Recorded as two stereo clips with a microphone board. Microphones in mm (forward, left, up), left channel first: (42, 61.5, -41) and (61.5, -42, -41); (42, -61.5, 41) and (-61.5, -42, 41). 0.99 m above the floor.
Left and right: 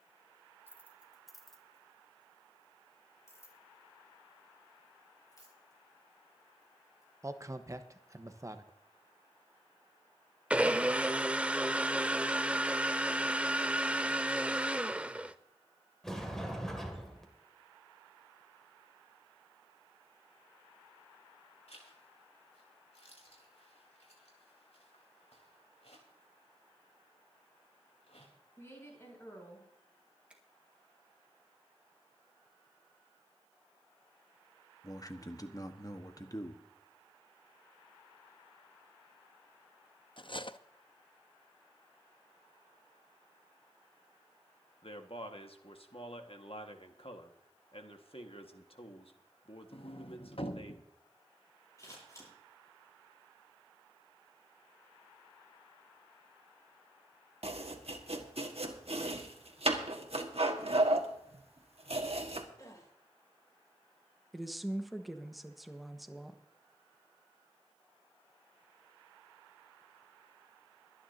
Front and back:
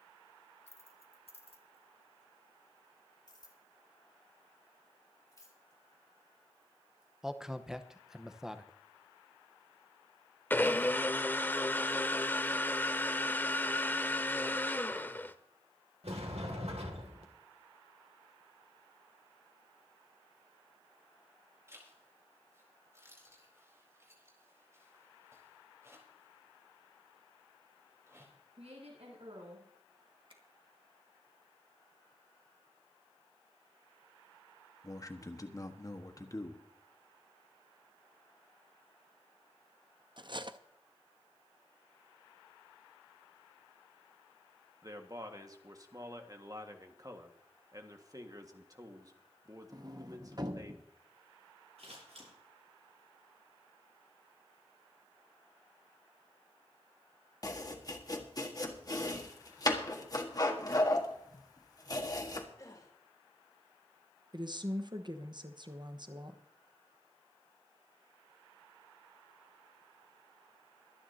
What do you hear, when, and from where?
0.7 s keys jangling: 10° right, 1.4 m; by 7.1 s 50° left, 6 m
7.2 s a man speaking: 110° right, 0.9 m
10.5 s a blender: 25° right, 0.7 m
16.0 s a sliding door: 175° right, 2.5 m
21.7 s a zipper: 105° left, 4 m
28.6 s a woman speaking: 165° left, 8.5 m
30.3 s a finger snap: 160° right, 2 m
34.8 s a man speaking: 45° left, 1.4 m
40.2 s cutlery clinking: 135° left, 0.5 m
44.8 s a man speaking: 115° left, 1.6 m
49.7 s a sliding door: 120° left, 1.1 m
51.8 s scissors: 160° left, 7.5 m
57.4 s chopping: 65° right, 1.7 m
62.6 s a gasp: 45° left, 3 m
64.3 s a woman speaking: 170° right, 1.1 m